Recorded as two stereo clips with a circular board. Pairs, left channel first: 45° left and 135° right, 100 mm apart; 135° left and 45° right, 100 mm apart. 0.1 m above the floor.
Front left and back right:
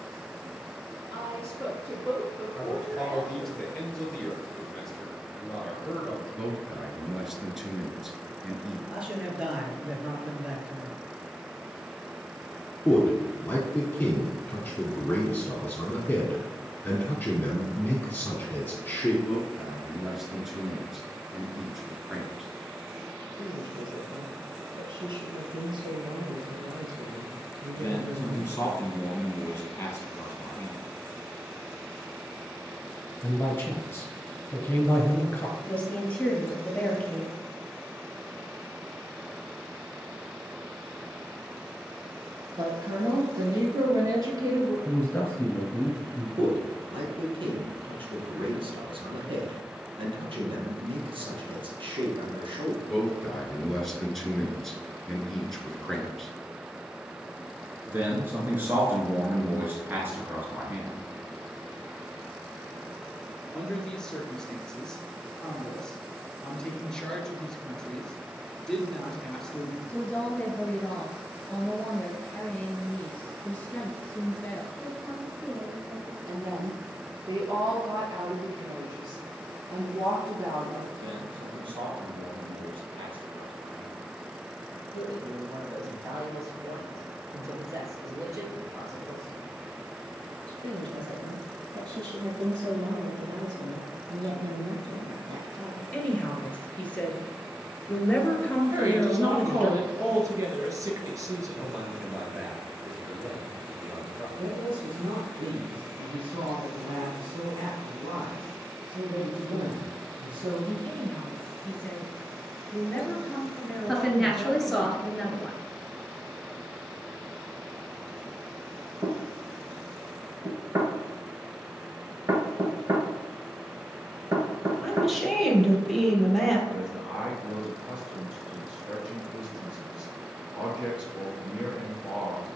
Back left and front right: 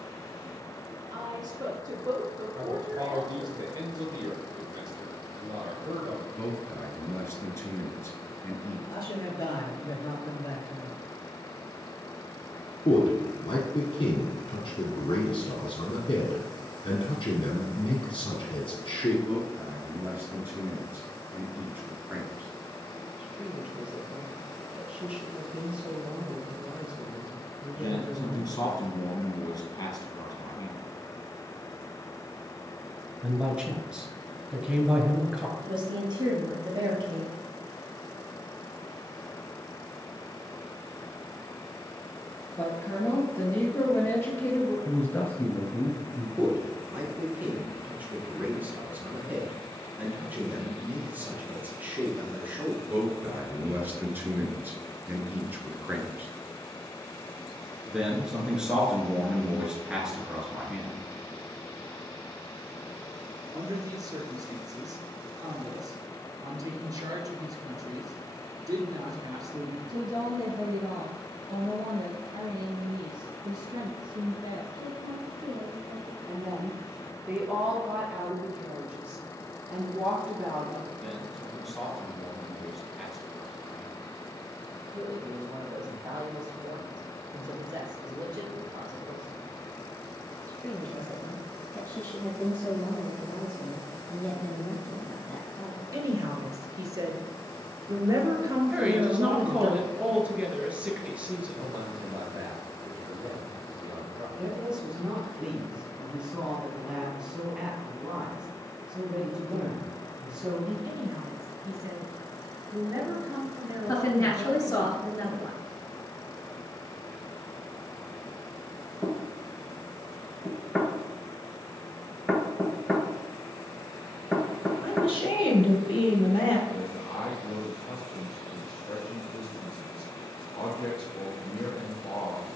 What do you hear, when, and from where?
1.1 s a woman speaking: 80° right, 2 m
2.5 s a man speaking: 40° right, 2 m
6.4 s a man speaking: 145° left, 1.3 m
8.9 s a man speaking: 150° left, 1.9 m
12.8 s a man speaking: 110° left, 2 m
19.2 s a man speaking: 55° right, 1.7 m
23.2 s a woman speaking: 120° right, 1.8 m
27.8 s a man speaking: 105° left, 1.8 m
33.2 s a man speaking: 25° left, 1.5 m
35.6 s a woman speaking: 25° right, 1.9 m
42.6 s a woman speaking: 170° right, 2 m
44.9 s a man speaking: 90° left, 1.6 m
46.4 s a man speaking: 115° right, 2.5 m
52.9 s a man speaking: 35° right, 1.7 m
57.9 s a man speaking: 115° right, 1.6 m
63.5 s a man speaking: 35° right, 1.4 m
69.9 s a woman speaking: 25° right, 2.5 m
74.7 s a woman speaking: 35° right, 3 m
76.3 s a woman speaking: 110° right, 2.5 m
81.0 s a man speaking: 135° right, 2.5 m
84.9 s a man speaking: 80° right, 2.5 m
90.5 s a woman speaking: 160° right, 3 m
95.9 s a woman speaking: 20° right, 1.4 m
98.7 s a woman speaking: 115° right, 1.5 m
101.6 s a man speaking: 65° right, 2 m
104.4 s a man speaking: 125° right, 2.5 m
110.8 s a woman speaking: 20° right, 2.0 m
113.9 s a woman speaking: 135° left, 1.6 m
119.0 s knocking: 140° right, 1.2 m
124.8 s a woman speaking: 135° left, 2.5 m
126.7 s a man speaking: 160° left, 1.7 m